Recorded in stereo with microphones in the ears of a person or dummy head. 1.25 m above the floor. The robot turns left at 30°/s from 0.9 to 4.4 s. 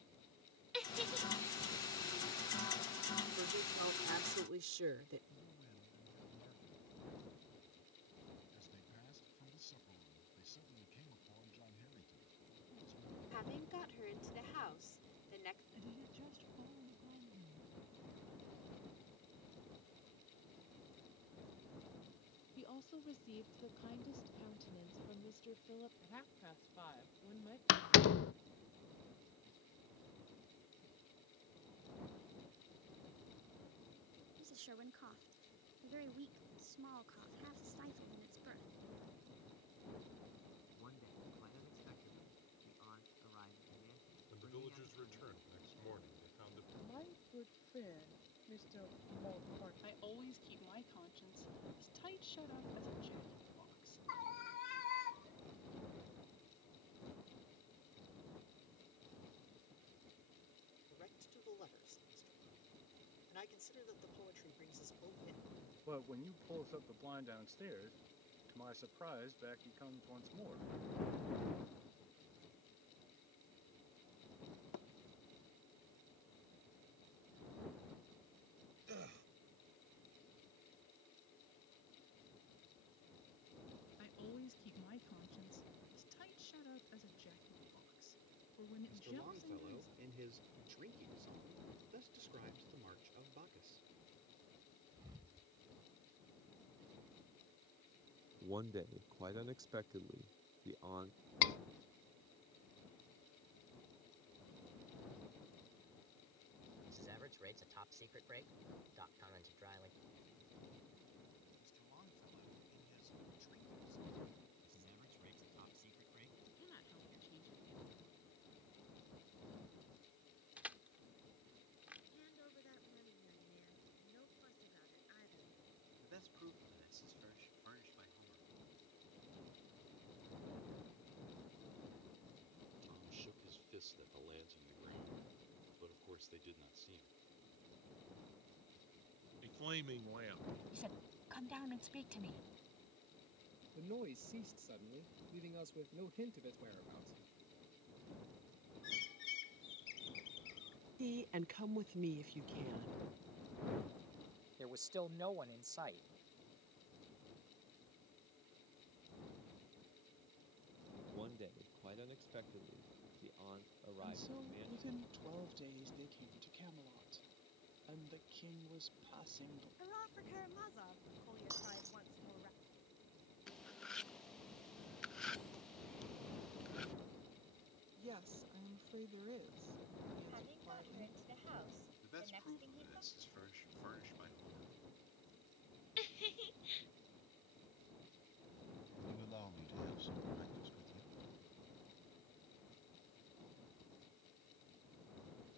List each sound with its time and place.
0.7 s a giggle: centre (ahead or behind); by 1.6 s 20° left (ahead or behind)
3.4 s a woman speaking: 80° right; by 5.2 s 110° right
5.3 s a man speaking: 45° left (ahead or behind)
8.5 s a man speaking: 35° left (ahead or behind)
13.3 s a woman speaking: 45° left (ahead or behind)
15.7 s a woman speaking: 40° right (ahead or behind)
22.6 s a woman speaking: 30° left (ahead or behind)
26.0 s a woman speaking: 15° left (ahead or behind)
27.7 s a door slam: 45° left (ahead or behind)
34.4 s a woman speaking: 60° right (ahead or behind)
40.7 s a man speaking: 80° left
44.3 s a man speaking: 75° left (ahead or behind)
46.8 s a woman speaking: 20° left (ahead or behind)
49.8 s a woman speaking: 30° left (ahead or behind)
54.1 s a scream: 55° left (ahead or behind)
60.9 s a man speaking: 40° left (ahead or behind)
65.9 s a man speaking: 15° right (ahead or behind)
74.7 s tapping: 85° left
78.9 s a gasp: 55° right (ahead or behind)
84.0 s a woman speaking: 65° left (ahead or behind)
88.9 s a man speaking: 45° right (ahead or behind)
95.0 s a thud: 15° right (ahead or behind)
98.4 s a man speaking: 15° right (ahead or behind)
101.4 s a scream: 75° left (ahead or behind)
106.9 s a man speaking: 20° right (ahead or behind)
111.6 s a man speaking: 80° left
114.6 s a man speaking: 45° right (ahead or behind)
116.5 s a woman speaking: 15° left (ahead or behind)
120.6 s crushing: 5° right (ahead or behind)
122.1 s a woman speaking: 70° left (ahead or behind)
126.0 s a man speaking: 70° right (ahead or behind)
132.8 s a man speaking: 40° right (ahead or behind)
139.4 s a man speaking: 60° right (ahead or behind)
140.7 s a woman speaking: 5° right (ahead or behind)
143.8 s a man speaking: 45° right (ahead or behind)
148.8 s a bird: 65° left (ahead or behind)
151.0 s a woman speaking: 40° right (ahead or behind)
154.6 s a man speaking: 15° right (ahead or behind)
161.1 s a man speaking: 30° right (ahead or behind)
164.0 s a woman speaking: 30° right (ahead or behind)
169.8 s a woman speaking: 45° left (ahead or behind)
171.5 s breaking glass: 15° right (ahead or behind)
173.5 s cutlery clinking: 5° left (ahead or behind)
178.0 s a woman speaking: 25° right (ahead or behind)
180.3 s a woman speaking: 35° right (ahead or behind)
182.0 s a man speaking: 80° left
186.0 s a giggle: 40° left (ahead or behind)
189.0 s a man speaking: 20° left (ahead or behind)